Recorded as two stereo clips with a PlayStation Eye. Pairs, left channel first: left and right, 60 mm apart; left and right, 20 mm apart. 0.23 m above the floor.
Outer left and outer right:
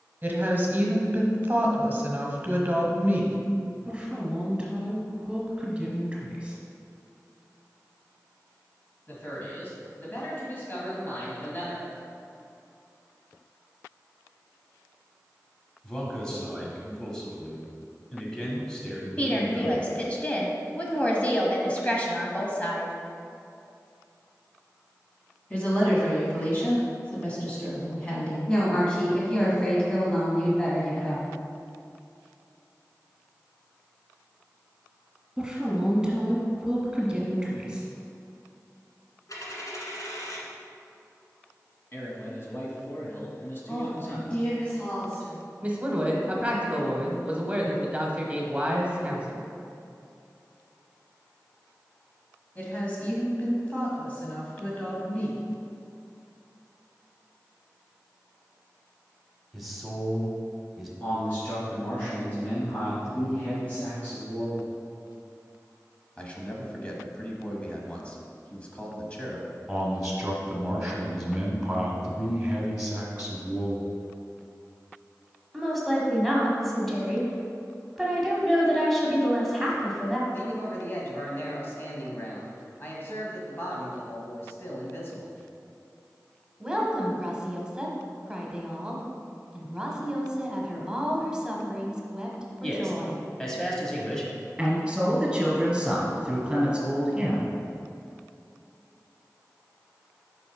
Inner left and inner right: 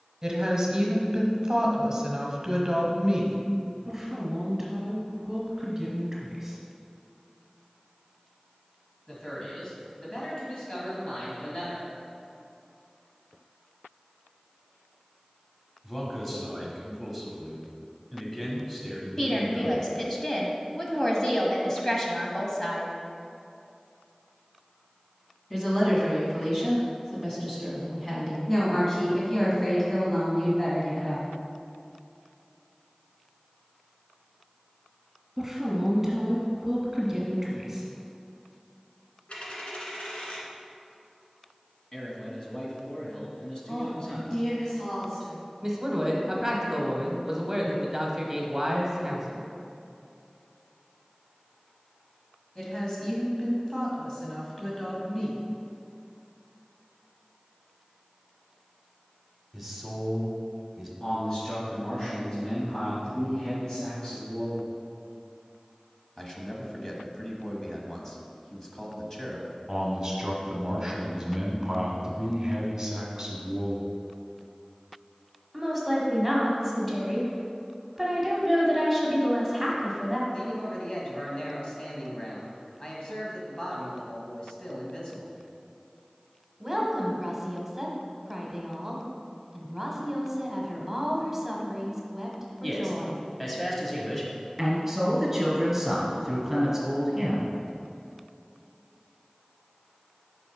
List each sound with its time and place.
0.2 s a woman speaking: 30° right (ahead or behind), 1.1 m
3.9 s a woman speaking: 15° right (ahead or behind), 1.8 m
9.1 s a man speaking: 35° left (ahead or behind), 1.8 m
15.8 s a man speaking: 10° left (ahead or behind), 1.7 m
19.2 s a woman speaking: 20° left (ahead or behind), 1.1 m
25.5 s a woman speaking: 20° left (ahead or behind), 1.4 m
28.5 s a woman speaking: 15° left (ahead or behind), 1.3 m
35.4 s a woman speaking: 10° right (ahead or behind), 2.5 m
39.3 s a dropped coin: 65° left (ahead or behind), 1.4 m
41.9 s a man speaking: 35° left (ahead or behind), 1.6 m
43.7 s a woman speaking: 20° left (ahead or behind), 1.4 m
45.6 s a man speaking: 20° right (ahead or behind), 1.0 m
52.5 s a woman speaking: 25° left (ahead or behind), 1.8 m
59.5 s a man speaking: 5° right (ahead or behind), 1.1 m
61.0 s a man speaking: 30° left (ahead or behind), 2.5 m
66.2 s a man speaking: 20° left (ahead or behind), 1.1 m
69.7 s a man speaking: 10° right (ahead or behind), 1.2 m
75.5 s a woman speaking: centre (ahead or behind), 1.7 m
80.3 s a man speaking: 35° left (ahead or behind), 1.5 m
86.6 s a woman speaking: 10° right (ahead or behind), 1.1 m
92.6 s a man speaking: 10° left (ahead or behind), 1.3 m
94.6 s a man speaking: 15° right (ahead or behind), 1.9 m